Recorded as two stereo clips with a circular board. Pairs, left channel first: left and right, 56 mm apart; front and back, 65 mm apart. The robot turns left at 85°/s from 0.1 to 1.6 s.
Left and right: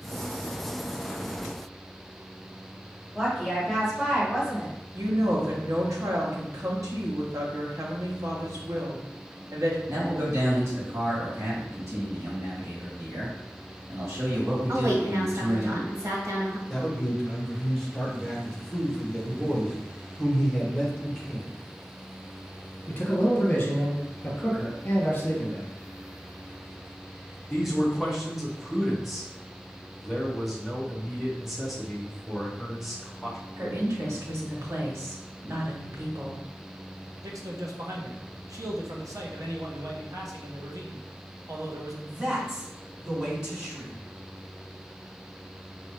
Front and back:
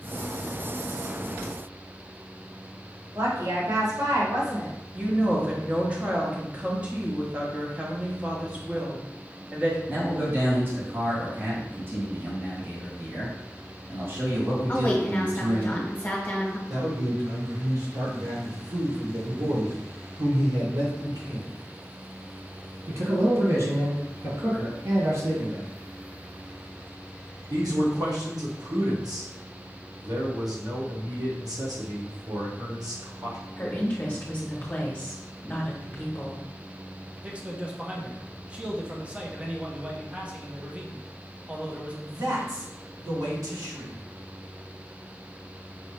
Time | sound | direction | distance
3.1 | a woman speaking | 175° right | 1.6 m
5.0 | a woman speaking | 110° right | 1.2 m
9.9 | a man speaking | 125° right | 1.9 m
14.7 | a woman speaking | 65° right | 1.4 m
16.7 | a man speaking | 175° left | 1.8 m
22.9 | a man speaking | 150° left | 1.5 m
27.5 | a man speaking | 175° right | 1.3 m
33.6 | a woman speaking | 65° right | 1.3 m
37.2 | a man speaking | 110° right | 0.9 m
42.1 | a man speaking | 170° right | 2 m